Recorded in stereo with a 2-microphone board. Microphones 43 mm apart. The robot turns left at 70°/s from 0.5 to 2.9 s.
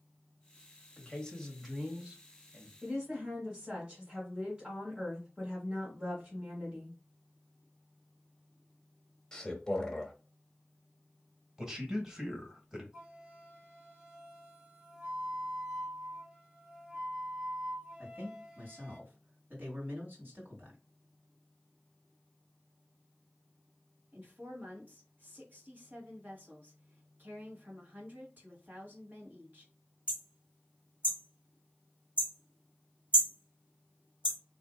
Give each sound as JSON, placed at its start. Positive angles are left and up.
{"t": 1.0, "sound": "a man speaking", "azimuth_deg": 50, "distance_m": 1.3}
{"t": 2.8, "sound": "a woman speaking", "side_deg": -15, "distance_m": 1.4}
{"t": 9.3, "sound": "a man speaking", "side_deg": 15, "distance_m": 0.9}
{"t": 11.6, "sound": "a man speaking", "side_deg": -15, "distance_m": 1.3}
{"t": 12.9, "sound": "a flute", "side_deg": -15, "distance_m": 1.9}
{"t": 18.0, "sound": "a man speaking", "side_deg": -40, "distance_m": 2.0}
{"t": 24.1, "sound": "a woman speaking", "side_deg": -45, "distance_m": 1.7}
{"t": 30.1, "sound": "hammering", "side_deg": -30, "distance_m": 1.2}